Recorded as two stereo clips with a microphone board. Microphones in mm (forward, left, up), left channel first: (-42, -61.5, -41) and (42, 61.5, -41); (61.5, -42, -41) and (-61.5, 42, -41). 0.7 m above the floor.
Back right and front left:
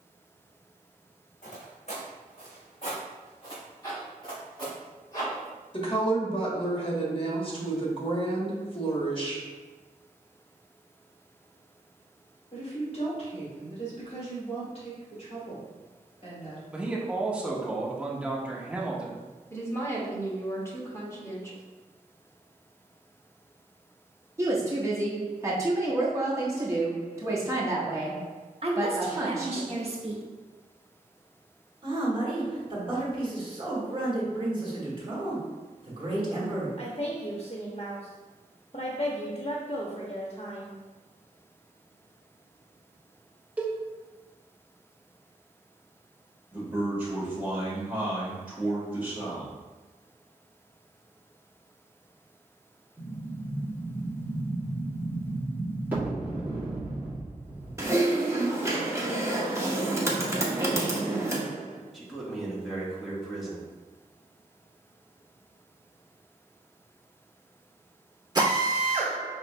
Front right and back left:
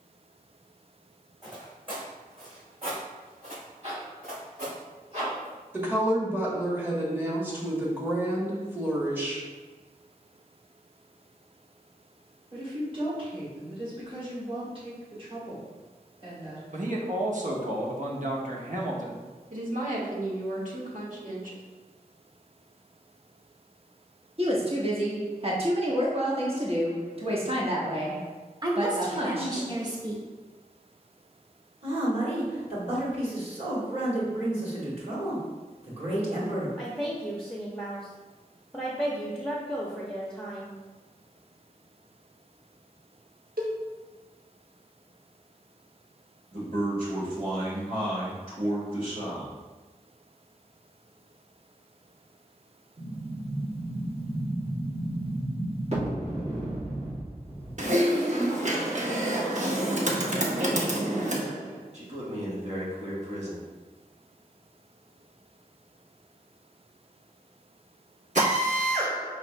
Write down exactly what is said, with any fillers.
The colored butler had announced with a grand flourish, "But if you don't hate them, it is because you won't take the trouble." And that. But he had also called upon Doctor Hamilton. "It is my opinion you are too conscientious." He was too busy, had too many worthwhile things to do, to waste time that way. I but must hunch and speak. Ah, Muddy, the butter piece is so grand it brings us into trouble. The great emperor. I thank you, Singing Mouse, but I beg you to let go for yet a time. The birds were flying high toward the sound. She put me in a very queer prison.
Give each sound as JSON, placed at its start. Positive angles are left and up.
{"t": 1.4, "sound": "footsteps", "azimuth_deg": -155, "distance_m": 1.9}
{"t": 3.8, "sound": "a zipper", "azimuth_deg": 180, "distance_m": 2.0}
{"t": 5.7, "sound": "a woman speaking", "azimuth_deg": -145, "distance_m": 1.2}
{"t": 12.5, "sound": "a woman speaking", "azimuth_deg": -165, "distance_m": 1.9}
{"t": 16.7, "sound": "a man speaking", "azimuth_deg": 135, "distance_m": 0.9}
{"t": 19.5, "sound": "a woman speaking", "azimuth_deg": 165, "distance_m": 1.4}
{"t": 24.4, "sound": "a woman speaking", "azimuth_deg": 120, "distance_m": 1.1}
{"t": 28.6, "sound": "a woman speaking", "azimuth_deg": 90, "distance_m": 1.1}
{"t": 31.8, "sound": "a woman speaking", "azimuth_deg": 105, "distance_m": 2.0}
{"t": 36.8, "sound": "a woman speaking", "azimuth_deg": -120, "distance_m": 0.7}
{"t": 43.6, "sound": "a cowbell", "azimuth_deg": 135, "distance_m": 0.8}
{"t": 46.5, "sound": "a man speaking", "azimuth_deg": 135, "distance_m": 1.9}
{"t": 53.0, "sound": "an explosion", "azimuth_deg": 130, "distance_m": 1.7}
{"t": 57.8, "sound": "typing on a keyboard", "azimuth_deg": 125, "distance_m": 0.8}
{"t": 61.9, "sound": "a man speaking", "azimuth_deg": 145, "distance_m": 1.4}
{"t": 68.3, "sound": "a drill", "azimuth_deg": 115, "distance_m": 1.7}